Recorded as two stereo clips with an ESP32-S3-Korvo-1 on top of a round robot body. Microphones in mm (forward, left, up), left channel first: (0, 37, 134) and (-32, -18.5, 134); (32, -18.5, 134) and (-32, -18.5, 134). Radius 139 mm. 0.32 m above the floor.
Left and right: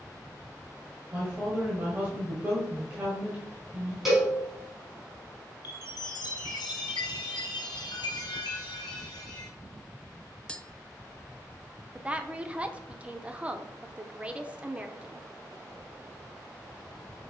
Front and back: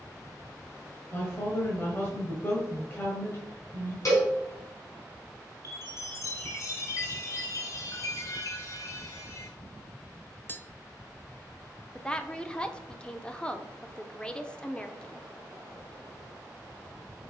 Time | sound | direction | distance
1.1 | a woman speaking | 55° right | 2 m
4.0 | a cowbell | 35° right | 3.5 m
5.6 | a chime | 45° left | 1.7 m
10.5 | tapping | straight ahead | 0.9 m
11.9 | a woman speaking | 65° right | 1.0 m